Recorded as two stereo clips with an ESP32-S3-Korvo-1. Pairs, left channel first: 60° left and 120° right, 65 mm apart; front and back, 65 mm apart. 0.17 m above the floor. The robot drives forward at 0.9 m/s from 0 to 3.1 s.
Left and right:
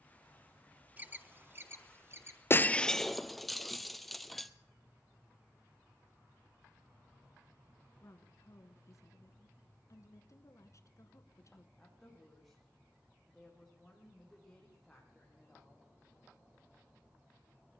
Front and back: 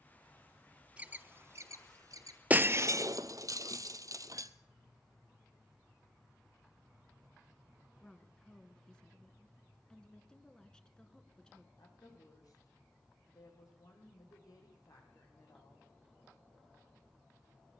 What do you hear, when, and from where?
1.0 s an alarm: 130° right, 1.0 m; by 2.4 s 170° right, 1.8 m
2.5 s breaking glass: 115° left, 0.5 m; by 4.5 s 150° left, 0.9 m
8.0 s a woman speaking: 75° left, 2 m
11.8 s a woman speaking: 25° right, 9.5 m